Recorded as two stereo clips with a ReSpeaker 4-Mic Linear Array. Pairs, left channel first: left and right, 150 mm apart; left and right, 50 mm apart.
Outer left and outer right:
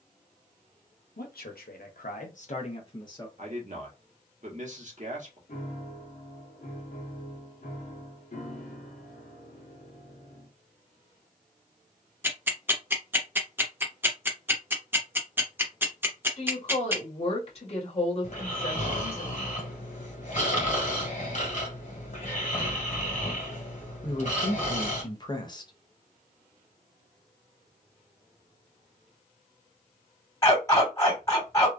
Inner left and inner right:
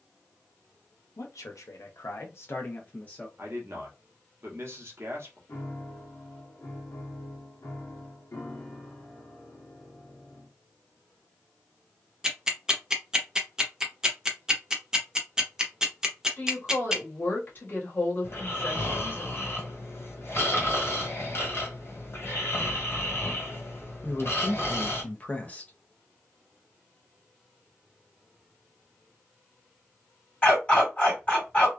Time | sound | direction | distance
1.2 | a man speaking | 80° left | 1.1 m
3.4 | a man speaking | 55° right (ahead or behind) | 1.0 m
5.5 | a piano | 60° left (ahead or behind) | 1.0 m
12.2 | ticking | 15° right (ahead or behind) | 0.7 m
16.4 | a woman speaking | 40° left (ahead or behind) | 1.4 m
18.2 | snoring | 55° left (ahead or behind) | 1.6 m
24.0 | a woman speaking | 30° left (ahead or behind) | 0.8 m
30.4 | a dog barking | 20° left (ahead or behind) | 1.9 m